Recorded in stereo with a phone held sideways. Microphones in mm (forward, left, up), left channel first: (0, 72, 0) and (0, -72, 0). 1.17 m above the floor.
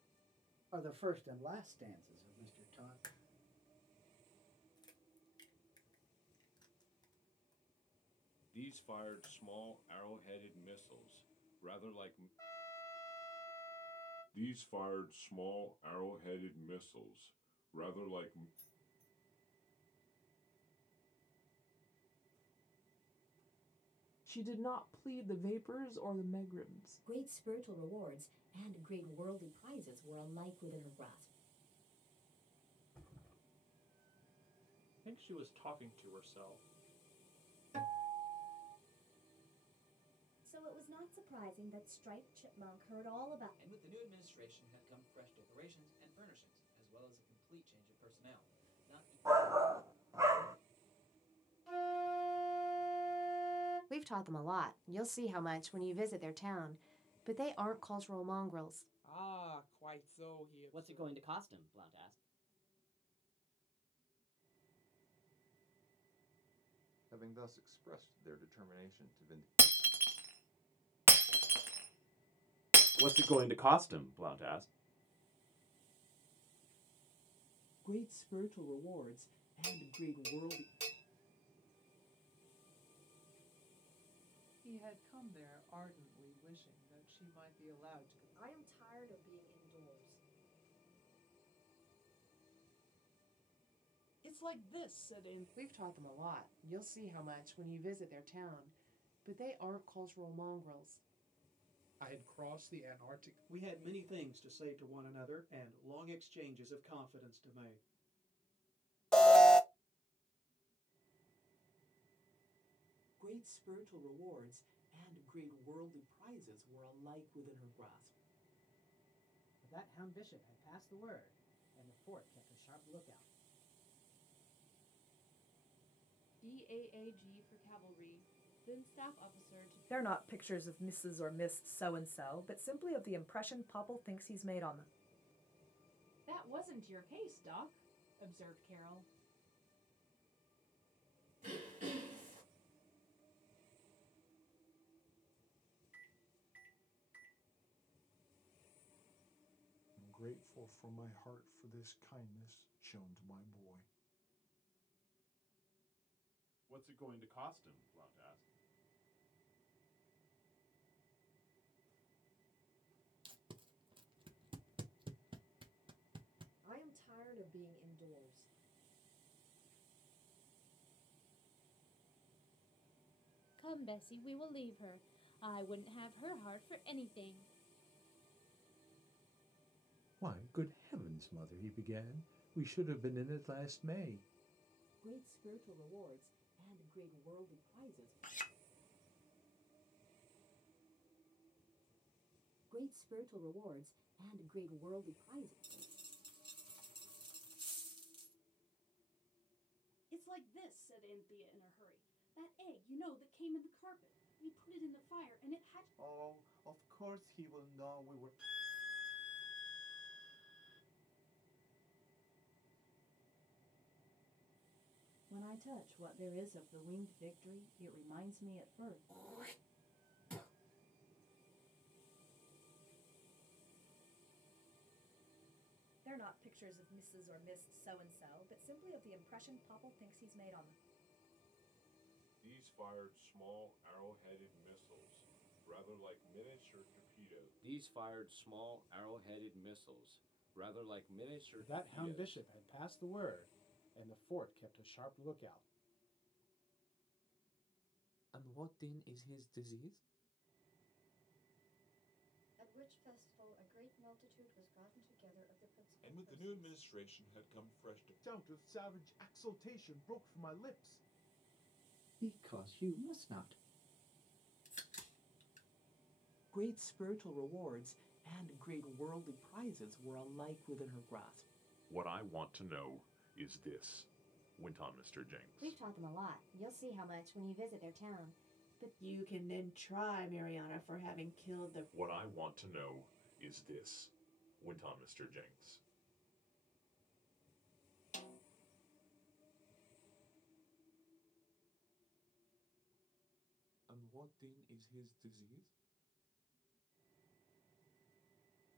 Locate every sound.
0.7 s a man speaking: 35° right (ahead or behind), 1.4 m
3.0 s a crack: 30° left (ahead or behind), 0.8 m
8.5 s a man speaking: 55° left (ahead or behind), 0.9 m
12.4 s a trumpet: 20° left (ahead or behind), 0.8 m
14.3 s a man speaking: 60° left (ahead or behind), 0.9 m
18.6 s keys jangling: 45° right (ahead or behind), 1.7 m
24.3 s a woman speaking: 20° left (ahead or behind), 0.5 m
27.1 s a woman speaking: 60° right (ahead or behind), 2 m
33.0 s a thud: 5° left (ahead or behind), 1.9 m
35.0 s a man speaking: 45° right (ahead or behind), 1.4 m
37.7 s a guitar: 55° right (ahead or behind), 1.9 m
40.5 s a woman speaking: 75° right (ahead or behind), 1.7 m
43.6 s a man speaking: 60° right (ahead or behind), 2 m
49.2 s a shout: 20° right (ahead or behind), 0.8 m
51.7 s a flute: centre (ahead or behind), 1.1 m
53.9 s a woman speaking: centre (ahead or behind), 0.5 m
59.0 s a woman speaking: 45° left (ahead or behind), 0.6 m
60.7 s a man speaking: 45° right (ahead or behind), 0.7 m
67.1 s a man speaking: 25° right (ahead or behind), 0.9 m
69.6 s breaking glass: 15° right (ahead or behind), 0.6 m
73.0 s a man speaking: 15° right (ahead or behind), 0.7 m
77.8 s a woman speaking: 60° left (ahead or behind), 0.7 m
79.6 s a bell: 55° right (ahead or behind), 2 m
84.6 s a woman speaking: 10° right (ahead or behind), 1.2 m
88.3 s a woman speaking: 10° right (ahead or behind), 1.8 m
94.2 s a woman speaking: 35° left (ahead or behind), 0.8 m
95.6 s a woman speaking: 75° right (ahead or behind), 0.8 m
102.0 s a man speaking: 75° right (ahead or behind), 0.7 m
103.5 s a man speaking: 50° right (ahead or behind), 1.4 m
109.1 s an alarm: 5° left (ahead or behind), 0.6 m
113.2 s a woman speaking: 65° right (ahead or behind), 1.8 m
119.6 s a man speaking: 25° left (ahead or behind), 0.9 m
126.4 s a woman speaking: 60° left (ahead or behind), 1.0 m
129.9 s a woman speaking: 15° left (ahead or behind), 0.8 m
136.3 s a woman speaking: 65° right (ahead or behind), 0.9 m
141.4 s throat clearing: 60° right (ahead or behind), 2 m
145.9 s a microwave: 10° right (ahead or behind), 0.9 m
150.0 s a man speaking: 20° left (ahead or behind), 0.8 m
156.7 s a man speaking: 15° right (ahead or behind), 1.6 m
163.2 s tape being pulled: 35° right (ahead or behind), 0.6 m
166.6 s a woman speaking: 60° right (ahead or behind), 0.9 m
173.6 s a woman speaking: 40° left (ahead or behind), 0.6 m
180.2 s a man speaking: 20° right (ahead or behind), 0.6 m
185.0 s a woman speaking: 40° right (ahead or behind), 1.2 m
188.2 s a clink: 65° left (ahead or behind), 0.7 m
192.7 s a woman speaking: 30° right (ahead or behind), 0.6 m
195.6 s a dropped coin: 35° right (ahead or behind), 1.5 m
200.1 s a woman speaking: 50° left (ahead or behind), 0.9 m
206.0 s a man speaking: 25° right (ahead or behind), 1.1 m
208.4 s a violin: 5° right (ahead or behind), 1.1 m
215.3 s a woman speaking: 60° right (ahead or behind), 1.3 m
219.1 s throat clearing: 5° left (ahead or behind), 2.0 m
226.1 s a woman speaking: 65° right (ahead or behind), 1.0 m
232.4 s a man speaking: 70° right (ahead or behind), 1.6 m
237.6 s a man speaking: 35° right (ahead or behind), 0.7 m
241.6 s a man speaking: 40° left (ahead or behind), 0.7 m
248.3 s a man speaking: 30° left (ahead or behind), 0.6 m
252.6 s a woman speaking: 65° right (ahead or behind), 2 m
256.0 s a man speaking: 45° left (ahead or behind), 1.1 m
258.2 s a man speaking: 25° left (ahead or behind), 0.5 m
262.2 s a man speaking: 35° right (ahead or behind), 1.2 m
264.6 s a crack: 60° left (ahead or behind), 1.2 m
266.5 s a woman speaking: 10° left (ahead or behind), 0.8 m
271.9 s a man speaking: 10° right (ahead or behind), 0.5 m
275.6 s a woman speaking: 50° right (ahead or behind), 0.7 m
279.0 s a woman speaking: 55° left (ahead or behind), 1.5 m
281.9 s a man speaking: 75° right (ahead or behind), 1.3 m
288.1 s a snare drum: 60° left (ahead or behind), 0.8 m
293.9 s a man speaking: 30° right (ahead or behind), 1.1 m